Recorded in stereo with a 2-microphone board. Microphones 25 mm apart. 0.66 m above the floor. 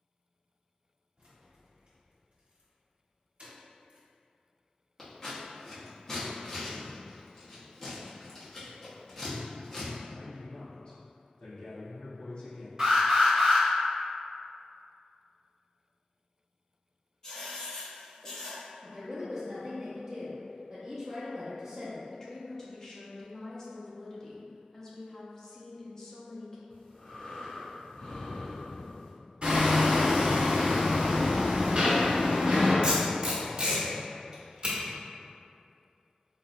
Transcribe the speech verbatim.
Then gather your voice again. There really was nothing they could do, but each write a letter to send it. The Draper, to be sure, denies their validity, as we have seen in so many cases.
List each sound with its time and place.
1.2 s keys jangling: 45° right (ahead or behind), 1.1 m
5.0 s scissors: 20° left (ahead or behind), 1.0 m
10.1 s a man speaking: 50° left (ahead or behind), 1.5 m
12.8 s an alarm: 20° right (ahead or behind), 1.3 m
17.2 s writing: 25° left (ahead or behind), 0.7 m
18.8 s a woman speaking: 30° right (ahead or behind), 0.7 m
22.1 s a woman speaking: 25° left (ahead or behind), 0.5 m
26.7 s breathing: 40° left (ahead or behind), 1.7 m
29.4 s hammering: 40° right (ahead or behind), 1.0 m
32.8 s tape being pulled: 40° right (ahead or behind), 0.9 m